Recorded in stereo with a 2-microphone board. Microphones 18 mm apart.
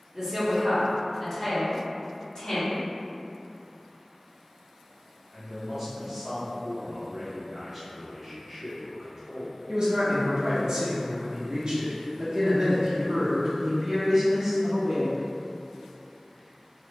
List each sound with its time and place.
0.1 s a woman speaking: 25° right (ahead or behind), 1.1 m; by 2.8 s 65° left (ahead or behind), 1.7 m
5.3 s a man speaking: 20° right (ahead or behind), 1.3 m
9.7 s a man speaking: 55° right (ahead or behind), 0.9 m
13.6 s a woman speaking: 25° right (ahead or behind), 0.8 m